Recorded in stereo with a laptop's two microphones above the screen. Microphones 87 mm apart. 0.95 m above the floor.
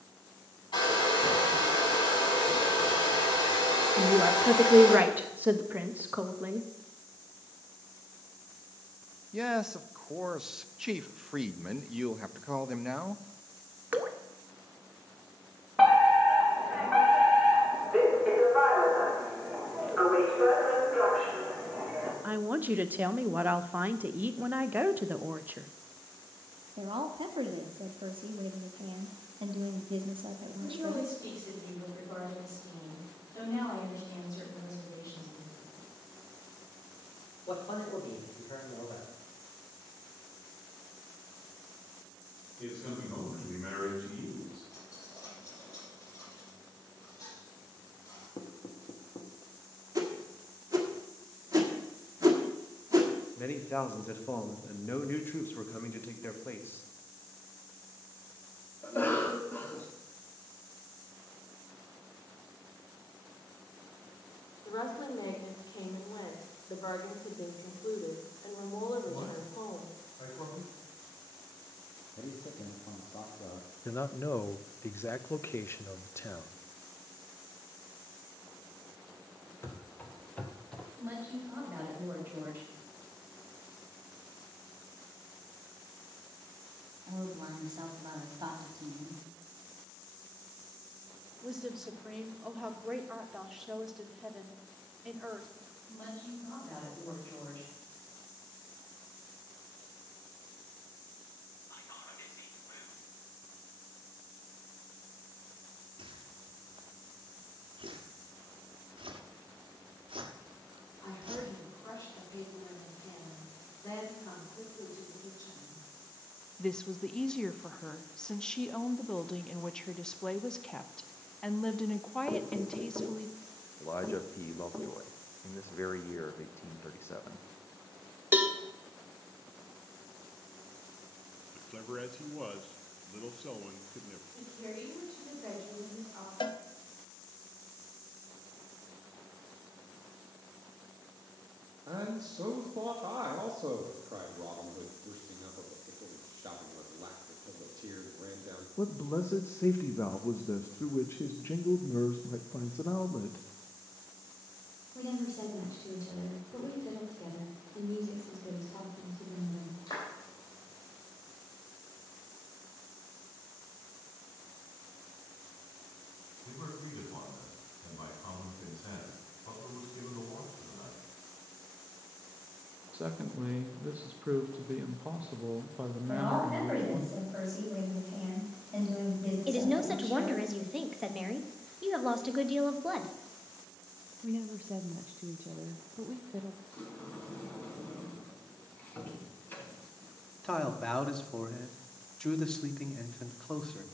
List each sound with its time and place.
0.7 s a hair dryer: 65° left (ahead or behind), 4.5 m
4.0 s a woman speaking: 20° right (ahead or behind), 1.4 m
9.3 s a man speaking: 5° right (ahead or behind), 0.7 m
13.9 s dripping: 15° right (ahead or behind), 0.8 m
15.8 s a fire alarm: centre (ahead or behind), 2.5 m
22.2 s a woman speaking: 20° right (ahead or behind), 0.7 m
26.8 s a woman speaking: 80° right, 1.1 m
30.6 s a woman speaking: 40° left (ahead or behind), 8 m
37.5 s a man speaking: 80° left, 4 m
42.6 s a man speaking: 15° left (ahead or behind), 4 m
44.7 s a dropped coin: 45° left (ahead or behind), 8 m
48.4 s knocking: 55° left (ahead or behind), 1.5 m
50.0 s a whoosh: 40° right (ahead or behind), 1.6 m
53.4 s a man speaking: 25° left (ahead or behind), 1.6 m
58.8 s a cough: 20° left (ahead or behind), 1.9 m
64.7 s a woman speaking: 50° left (ahead or behind), 2.5 m
69.1 s a man speaking: 75° left (ahead or behind), 4 m
72.1 s a man speaking: 50° left (ahead or behind), 1.3 m
73.8 s a man speaking: 30° left (ahead or behind), 0.6 m
79.6 s running footsteps: 30° left (ahead or behind), 1.2 m; by 80.9 s 10° left (ahead or behind), 1.4 m
81.0 s a woman speaking: 20° right (ahead or behind), 3.5 m
87.1 s a woman speaking: 45° right (ahead or behind), 1.9 m
91.4 s a woman speaking: 5° right (ahead or behind), 2 m
95.9 s a woman speaking: 20° left (ahead or behind), 6 m
101.7 s whispering: 30° left (ahead or behind), 2.5 m
106.0 s a whoosh: 85° right, 1.2 m
111.0 s a woman speaking: 40° left (ahead or behind), 7.5 m
116.6 s a woman speaking: 10° left (ahead or behind), 0.8 m
122.3 s knocking: 5° left (ahead or behind), 3.5 m
123.8 s a man speaking: 30° left (ahead or behind), 0.9 m
128.3 s a cowbell: 25° right (ahead or behind), 1.3 m
131.5 s a man speaking: 5° left (ahead or behind), 0.7 m
134.3 s a woman speaking: 10° left (ahead or behind), 4.5 m
136.4 s a cowbell: 65° left (ahead or behind), 0.9 m
141.9 s a man speaking: 45° right (ahead or behind), 1.3 m
148.8 s a man speaking: 30° left (ahead or behind), 0.6 m
154.9 s a woman speaking: 35° left (ahead or behind), 2.5 m
159.9 s a clap: 50° left (ahead or behind), 4 m
166.4 s a man speaking: 65° left (ahead or behind), 6.5 m
172.9 s a man speaking: 15° right (ahead or behind), 0.7 m
176.1 s a woman speaking: centre (ahead or behind), 5.5 m
179.5 s a woman speaking: 5° right (ahead or behind), 1.0 m
184.2 s a woman speaking: 20° right (ahead or behind), 0.7 m
186.7 s a sliding door: 20° left (ahead or behind), 2.5 m
190.4 s a man speaking: 5° left (ahead or behind), 1.5 m